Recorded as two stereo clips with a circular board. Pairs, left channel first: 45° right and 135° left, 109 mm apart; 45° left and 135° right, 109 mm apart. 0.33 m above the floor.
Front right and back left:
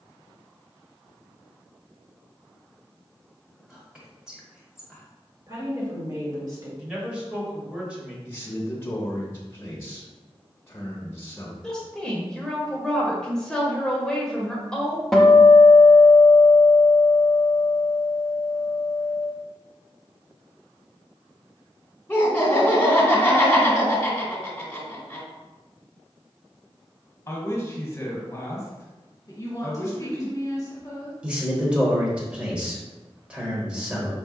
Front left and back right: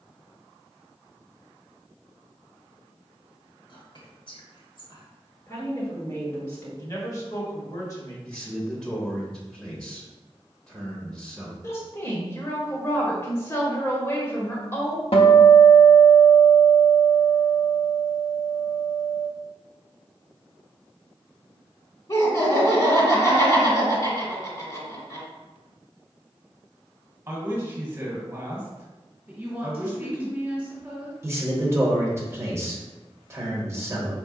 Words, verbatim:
Patty never made the mistake. He never spoke a word to me. He slid the door into place, turned the cellar. Just think, your Uncle Robert can sell her away from her own... I wish, he said at last. But you want I to speak to me, I suppose? He slid the door into place, turned the cellar.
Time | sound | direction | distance
3.7 | whispering | 55° left | 1.6 m
5.5 | a woman speaking | 105° left | 1.6 m
6.8 | a man speaking | 65° left | 1.2 m
8.2 | a man speaking | 30° right | 0.8 m
11.6 | a woman speaking | 30° left | 1.0 m
15.1 | a guitar | 40° left | 0.6 m
22.1 | laughter | 25° left | 1.7 m
27.3 | a man speaking | 85° right | 1.2 m
29.3 | a woman speaking | 75° right | 1.4 m
31.2 | a man speaking | 160° right | 1.1 m